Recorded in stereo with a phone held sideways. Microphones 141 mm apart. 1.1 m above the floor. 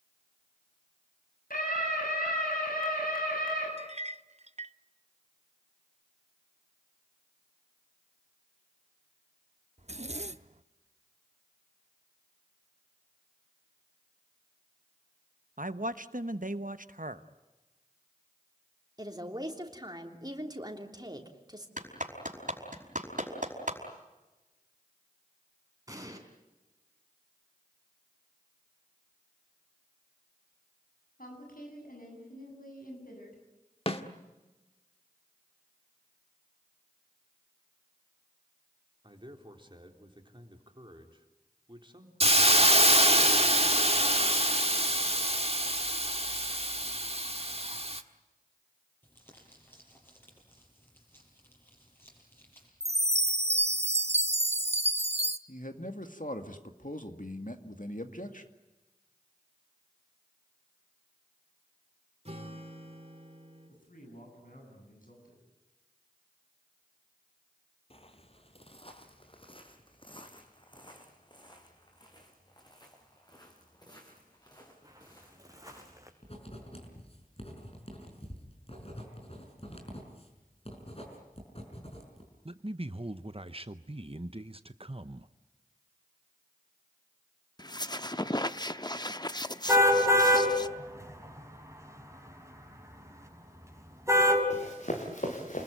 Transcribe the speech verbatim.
I watched them and they watched her. It is a waste of time even to undertake to... St Complicated and infinitely embittered. I therefore said with a kind of courage, which some... He had never thought of his proposal being met with any objection. The three walked around him exultant. Let me behold what I shall be in days to come.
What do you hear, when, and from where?
1.5 s a scream: 85° left, 9 m
3.8 s a clink: 50° right (ahead or behind), 0.6 m
9.8 s a zipper: 50° right (ahead or behind), 0.8 m
15.6 s a man speaking: 70° right (ahead or behind), 1.1 m
19.0 s a woman speaking: 30° right (ahead or behind), 3 m
21.8 s a clap: 65° right (ahead or behind), 5 m
25.9 s an explosion: 25° right (ahead or behind), 3 m
31.2 s a woman speaking: 85° left, 8.5 m
33.9 s a snare drum: 40° left (ahead or behind), 1.6 m
39.0 s a man speaking: 35° right (ahead or behind), 3.5 m
42.2 s a hiss: 45° right (ahead or behind), 1.4 m
49.0 s crumpling: 15° left (ahead or behind), 6 m
52.8 s a chime: 50° right (ahead or behind), 0.9 m
55.5 s a man speaking: 70° left (ahead or behind), 2 m
62.2 s a guitar: 50° right (ahead or behind), 3.5 m
63.7 s a man speaking: 75° left (ahead or behind), 9.5 m
67.9 s footsteps: 45° left (ahead or behind), 1.5 m; by 75.8 s 25° left (ahead or behind), 8.5 m
74.8 s footsteps: 25° right (ahead or behind), 5.5 m; by 76.1 s 20° right (ahead or behind), 3.5 m
76.2 s writing: 45° left (ahead or behind), 5 m
82.5 s a man speaking: 45° right (ahead or behind), 0.7 m
87.6 s a squeak: 30° left (ahead or behind), 0.7 m
89.7 s a car horn: 20° right (ahead or behind), 5 m
94.5 s running footsteps: 55° left (ahead or behind), 6 m; by 95.7 s 65° left (ahead or behind), 5.5 m